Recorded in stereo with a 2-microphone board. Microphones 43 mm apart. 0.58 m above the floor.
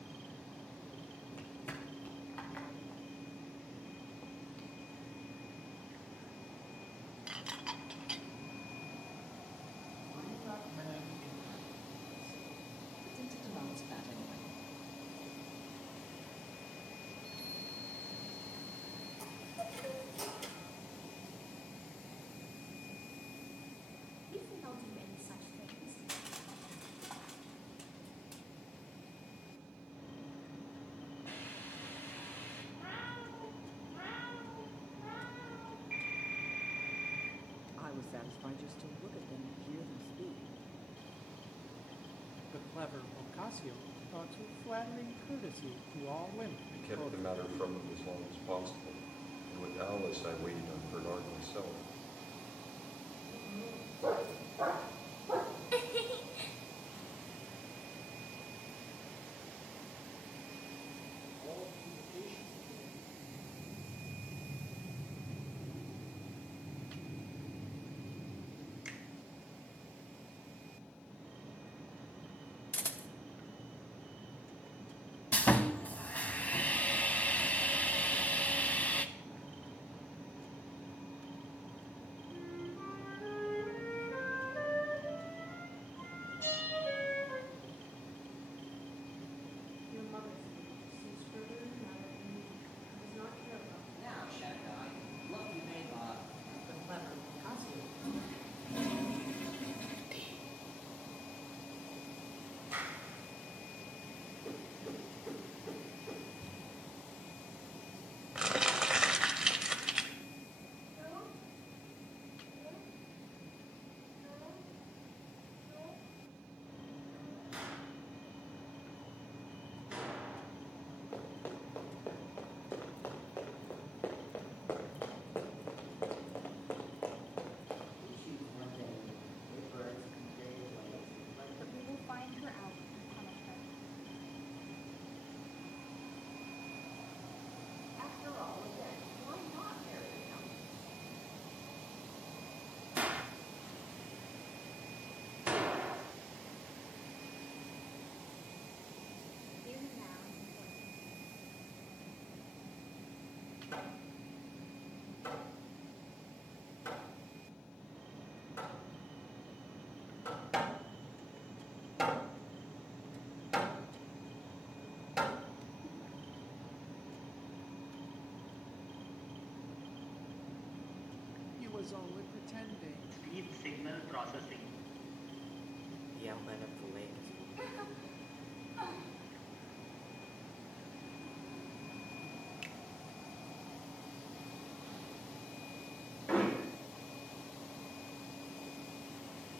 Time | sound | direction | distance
1.3 | footsteps | 50° left (ahead or behind) | 3 m
7.3 | dishes clattering | 20° right (ahead or behind) | 0.5 m
10.1 | a man speaking | 30° right (ahead or behind) | 5 m
13.0 | a man speaking | 15° left (ahead or behind) | 3.5 m
17.1 | a chime | 25° left (ahead or behind) | 2.5 m
19.2 | a chime | centre (ahead or behind) | 3 m
24.3 | a woman speaking | 50° right (ahead or behind) | 3.5 m
26.1 | crushing | 10° right (ahead or behind) | 0.6 m
31.2 | a hiss | 70° left (ahead or behind) | 4 m
32.7 | a cat meowing | 85° left | 3.5 m
35.9 | a phone ringing | 10° right (ahead or behind) | 9 m
37.8 | a woman speaking | 20° right (ahead or behind) | 0.6 m
42.5 | a man speaking | 35° left (ahead or behind) | 0.9 m
46.7 | a man speaking | 35° right (ahead or behind) | 2.5 m
53.3 | a dog barking | 85° right | 5 m
55.7 | a giggle | 55° left (ahead or behind) | 1.8 m
61.4 | a man speaking | 20° right (ahead or behind) | 1.5 m
63.1 | breathing | 35° left (ahead or behind) | 7.5 m
68.8 | a finger snap | 25° right (ahead or behind) | 2.5 m
72.7 | a camera shutter | 45° left (ahead or behind) | 1.1 m
75.3 | sawing | 40° left (ahead or behind) | 1.0 m
82.3 | a flute | 20° left (ahead or behind) | 6 m
86.4 | a bell | 80° left | 7.5 m
89.9 | a woman speaking | 65° right (ahead or behind) | 3 m
94.0 | a man speaking | 10° left (ahead or behind) | 3 m
96.7 | a man speaking | 40° right (ahead or behind) | 4 m
98.0 | a toilet flushing | 40° left (ahead or behind) | 2 m
100.1 | whispering | 30° right (ahead or behind) | 2.5 m
102.7 | a clap | 55° right (ahead or behind) | 2.0 m
104.4 | a whoosh | 5° right (ahead or behind) | 1.3 m
106.4 | crumpling | 20° right (ahead or behind) | 1.2 m
110.8 | a child speaking | 35° right (ahead or behind) | 1.9 m
117.5 | a gunshot | 25° right (ahead or behind) | 5.5 m
121.1 | running footsteps | 60° left (ahead or behind) | 6 m
128.0 | a man speaking | 65° left (ahead or behind) | 7.5 m
131.6 | a woman speaking | 55° left (ahead or behind) | 1.1 m
138.0 | a woman speaking | 50° right (ahead or behind) | 3 m
143.0 | a gunshot | 35° right (ahead or behind) | 0.6 m
149.6 | a woman speaking | 40° left (ahead or behind) | 2.5 m
153.7 | hammering | 80° left | 5.5 m
160.5 | hammering | 10° right (ahead or behind) | 4.5 m
165.8 | a whoosh | 45° left (ahead or behind) | 5 m
171.6 | a woman speaking | centre (ahead or behind) | 0.6 m
173.1 | a man speaking | 10° left (ahead or behind) | 4.5 m
176.1 | a man speaking | 50° right (ahead or behind) | 1.9 m
177.6 | a gasp | 45° right (ahead or behind) | 3.5 m
182.6 | a finger snap | 20° right (ahead or behind) | 1.0 m
186.3 | hammering | 35° left (ahead or behind) | 4.5 m